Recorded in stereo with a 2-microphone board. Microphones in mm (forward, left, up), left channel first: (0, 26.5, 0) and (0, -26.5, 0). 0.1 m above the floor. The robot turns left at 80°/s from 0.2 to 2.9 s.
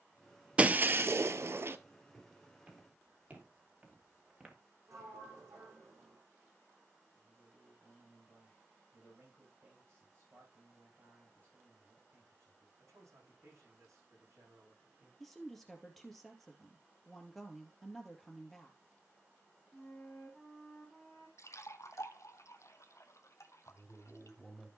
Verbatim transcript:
With a wrinkled face and sparkling black eyes, wearing a red handkerchief. A choice occupation, this for the general of the king. He soon discovered two sets of them, one going, another coming back. Hungry old woman.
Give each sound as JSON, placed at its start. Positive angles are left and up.
{"t": 0.6, "sound": "breaking glass", "azimuth_deg": -25, "distance_m": 0.7}
{"t": 2.1, "sound": "footsteps", "side_deg": 20, "distance_m": 5.0}
{"t": 4.9, "sound": "a sliding door", "side_deg": -75, "distance_m": 4.5}
{"t": 7.2, "sound": "a man speaking", "side_deg": -45, "distance_m": 7.5}
{"t": 12.8, "sound": "a man speaking", "side_deg": -65, "distance_m": 7.5}
{"t": 15.2, "sound": "a woman speaking", "side_deg": 0, "distance_m": 2.5}
{"t": 19.7, "sound": "a flute", "side_deg": 5, "distance_m": 3.5}
{"t": 21.4, "sound": "a splash", "side_deg": 70, "distance_m": 0.8}
{"t": 23.7, "sound": "a man speaking", "side_deg": 0, "distance_m": 3.5}